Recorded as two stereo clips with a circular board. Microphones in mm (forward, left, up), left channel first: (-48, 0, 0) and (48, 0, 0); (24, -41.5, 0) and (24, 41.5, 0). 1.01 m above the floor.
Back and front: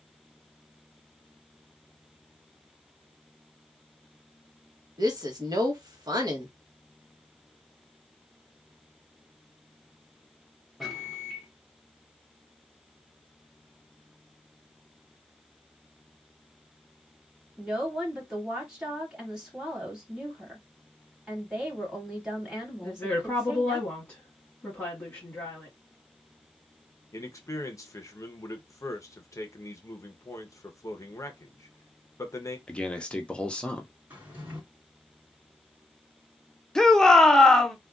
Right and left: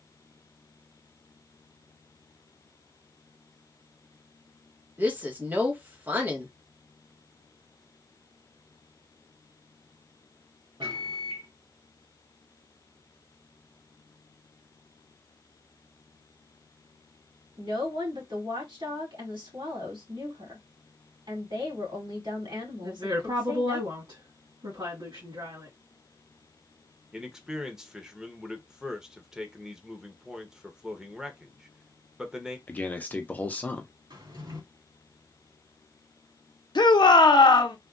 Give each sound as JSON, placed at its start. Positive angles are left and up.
{"t": 5.0, "sound": "a woman speaking", "azimuth_deg": 30, "distance_m": 1.0}
{"t": 10.8, "sound": "a microwave", "azimuth_deg": 90, "distance_m": 1.4}
{"t": 17.6, "sound": "a woman speaking", "azimuth_deg": 85, "distance_m": 2.5}
{"t": 22.8, "sound": "a woman speaking", "azimuth_deg": 110, "distance_m": 1.8}
{"t": 27.1, "sound": "a man speaking", "azimuth_deg": 165, "distance_m": 0.7}
{"t": 32.7, "sound": "a man speaking", "azimuth_deg": -120, "distance_m": 0.6}
{"t": 34.1, "sound": "a drawer", "azimuth_deg": 70, "distance_m": 2.0}
{"t": 36.8, "sound": "a shout", "azimuth_deg": -95, "distance_m": 0.6}